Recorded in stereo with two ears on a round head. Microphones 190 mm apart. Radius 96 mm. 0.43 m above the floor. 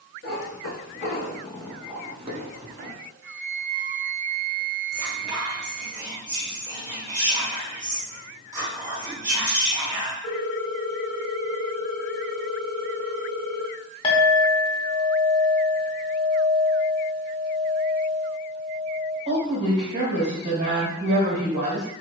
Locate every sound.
0.2 s a cat meowing: 70° left (ahead or behind), 0.9 m; by 3.0 s 45° right (ahead or behind), 0.9 m
3.2 s a flute: 40° right (ahead or behind), 0.6 m
4.9 s whispering: 35° right (ahead or behind), 0.9 m
10.2 s a ringtone: 60° left (ahead or behind), 0.6 m
14.0 s a clink: 25° left (ahead or behind), 0.8 m
19.2 s a woman speaking: 50° right (ahead or behind), 1.9 m